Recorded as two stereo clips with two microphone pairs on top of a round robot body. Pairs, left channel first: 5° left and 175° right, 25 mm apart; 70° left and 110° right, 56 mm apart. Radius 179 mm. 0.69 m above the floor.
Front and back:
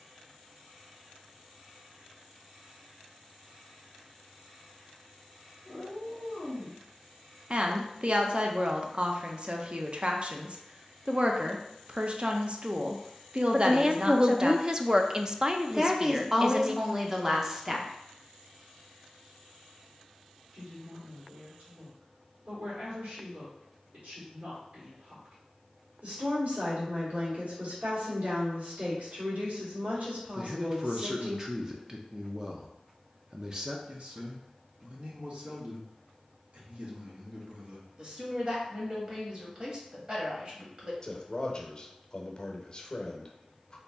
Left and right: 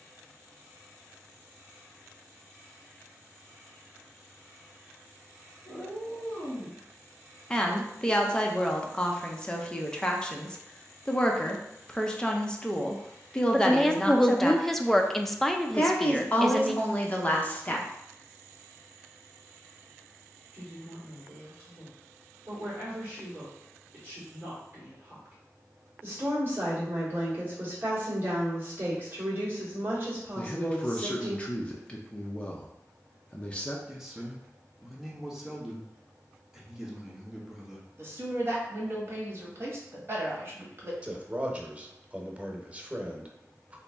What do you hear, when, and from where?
5.7 s a cat meowing: 150° left, 0.9 m; by 6.8 s straight behind, 1.2 m
7.5 s a woman speaking: 150° left, 0.7 m
13.5 s a woman speaking: 170° left, 0.6 m
15.7 s a woman speaking: 130° left, 1.0 m
20.5 s a woman speaking: 165° right, 2.0 m
26.0 s a woman speaking: 160° right, 1.9 m
30.4 s a man speaking: 140° left, 0.8 m
33.9 s a man speaking: 175° left, 1.3 m
38.0 s a woman speaking: 135° right, 1.7 m
41.0 s a man speaking: 50° right, 0.9 m